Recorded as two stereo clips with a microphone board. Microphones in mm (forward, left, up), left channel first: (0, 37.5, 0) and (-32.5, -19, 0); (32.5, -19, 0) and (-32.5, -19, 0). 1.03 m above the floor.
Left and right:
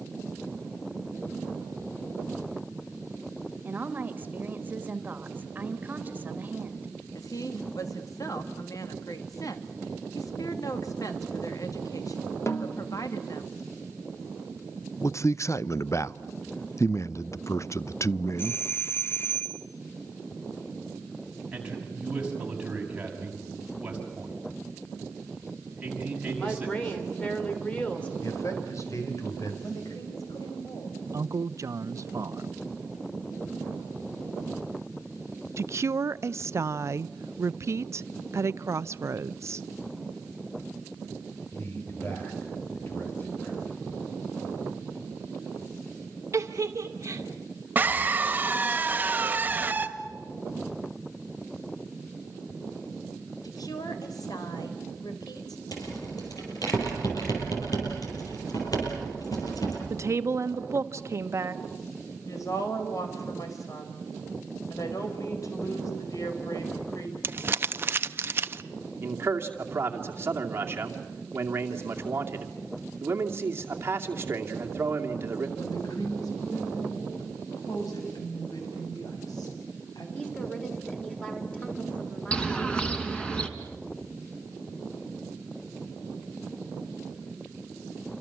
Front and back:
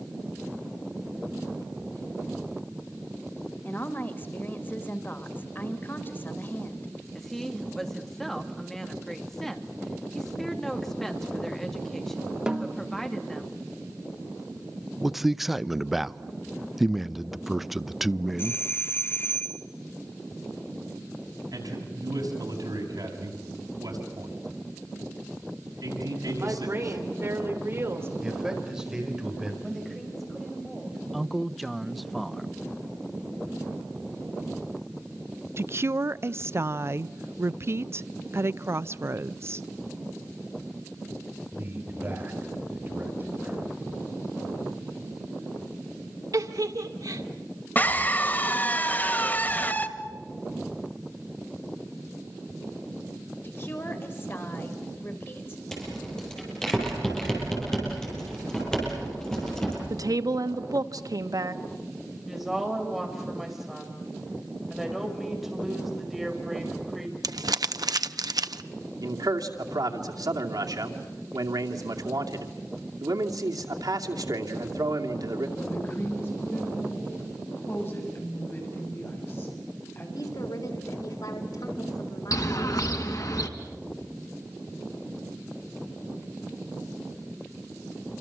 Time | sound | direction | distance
3.6 | a woman speaking | 60° right | 1.7 m
7.1 | a woman speaking | 80° left | 2 m
12.5 | a snare drum | 100° left | 2.0 m
15.0 | a man speaking | 90° left | 0.5 m
18.4 | a doorbell | 30° left | 1.0 m
21.5 | a man speaking | 170° left | 6 m
26.4 | a woman speaking | 130° left | 3.5 m
28.2 | a man speaking | 95° left | 5 m
29.6 | a woman speaking | 85° left | 5.5 m
31.1 | a man speaking | 90° right | 0.7 m
35.6 | a woman speaking | 145° right | 0.5 m
41.5 | a man speaking | 120° left | 6 m
46.3 | a giggle | 160° right | 2 m
47.8 | a scream | 60° right | 1.9 m
53.4 | a woman speaking | 50° left | 4 m
55.7 | a rattle | 80° left | 9 m
59.9 | a woman speaking | 160° right | 1.3 m
62.3 | a woman speaking | 90° left | 5.5 m
67.2 | crumpling | 175° right | 0.8 m
69.0 | a man speaking | 170° right | 2.5 m
75.6 | a woman speaking | 50° left | 7.5 m
80.2 | a woman speaking | 10° right | 4.5 m
82.3 | a bird | 15° right | 2 m